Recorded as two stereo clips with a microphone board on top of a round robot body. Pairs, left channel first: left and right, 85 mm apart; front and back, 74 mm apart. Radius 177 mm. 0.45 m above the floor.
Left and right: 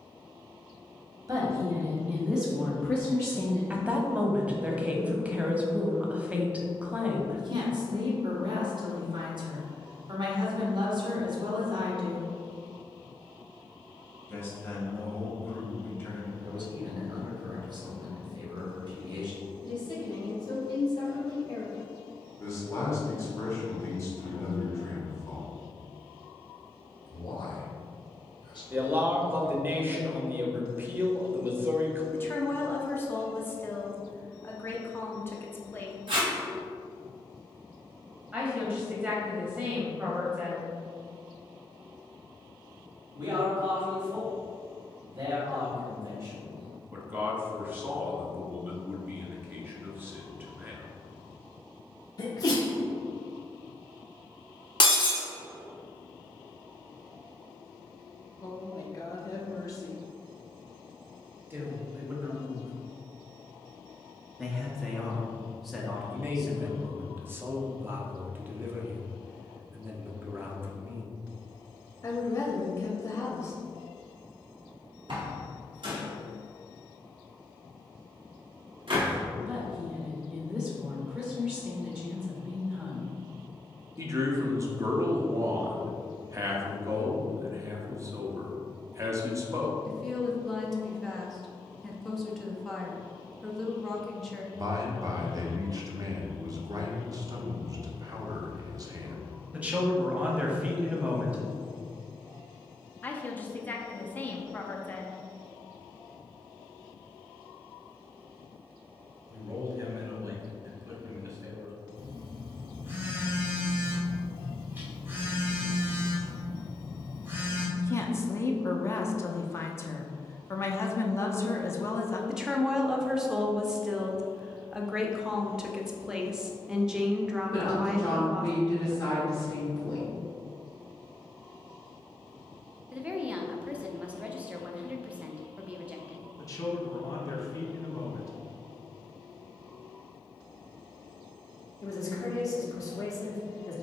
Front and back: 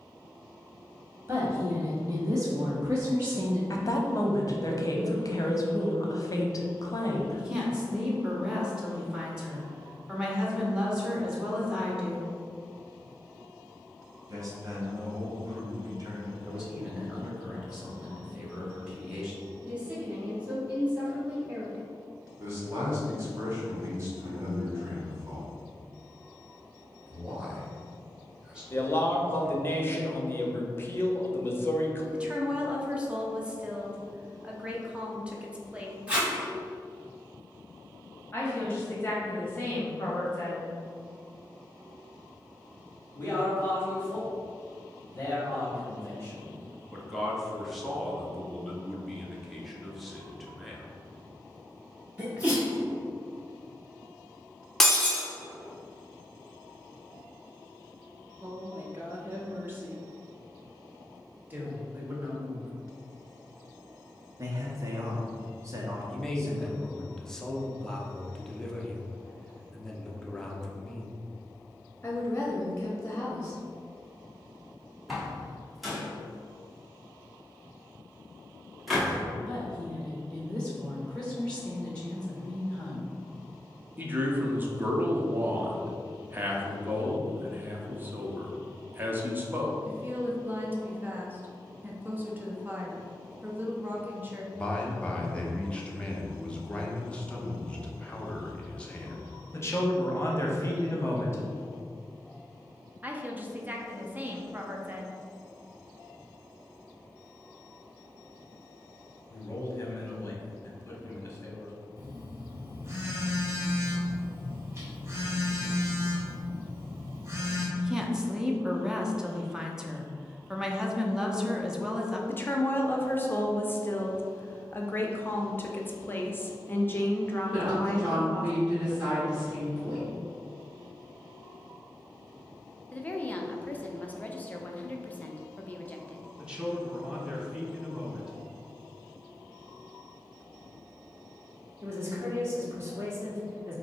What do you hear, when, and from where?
1.3 s a woman speaking: 125° right, 1.5 m; by 3.6 s 120° left, 1.4 m
3.7 s a woman speaking: 20° right, 1.0 m
7.4 s a woman speaking: 105° right, 1.5 m
14.3 s a man speaking: 150° left, 1.7 m
16.4 s a man speaking: 100° right, 2.0 m
19.6 s a woman speaking: 110° left, 1.4 m
22.4 s a man speaking: 135° left, 1.7 m
27.1 s a man speaking: 100° left, 1.7 m
28.7 s a man speaking: 40° right, 1.0 m
32.1 s a woman speaking: 120° left, 1.1 m
36.1 s tape being pulled: 105° right, 1.2 m
38.3 s a woman speaking: 35° right, 1.3 m
43.1 s a man speaking: 50° right, 1.4 m
46.9 s a man speaking: 90° right, 1.2 m
52.2 s a sneeze: 110° left, 1.3 m
54.8 s breaking glass: 85° left, 1.0 m
58.4 s a woman speaking: 125° left, 1.3 m
61.5 s a man speaking: 135° right, 1.5 m
64.4 s a man speaking: straight behind, 1.0 m
66.1 s a man speaking: 75° right, 0.9 m
72.0 s a woman speaking: 60° left, 1.0 m
75.1 s a door slam: 90° right, 1.5 m
79.5 s a woman speaking: 50° right, 1.3 m
84.0 s a man speaking: 125° right, 1.1 m
89.8 s a woman speaking: straight behind, 1.0 m
94.5 s a man speaking: 70° right, 1.1 m
99.5 s a man speaking: 25° right, 1.2 m
103.0 s a woman speaking: 140° left, 0.9 m
109.3 s a man speaking: 50° right, 1.5 m
112.0 s a phone buzzing: 145° right, 1.5 m
117.8 s a woman speaking: 105° left, 0.8 m
122.3 s a woman speaking: 15° right, 0.8 m
127.5 s a woman speaking: 110° left, 1.6 m
132.9 s a woman speaking: 40° right, 0.8 m
136.4 s a man speaking: 110° left, 1.3 m
141.8 s a woman speaking: 130° left, 1.5 m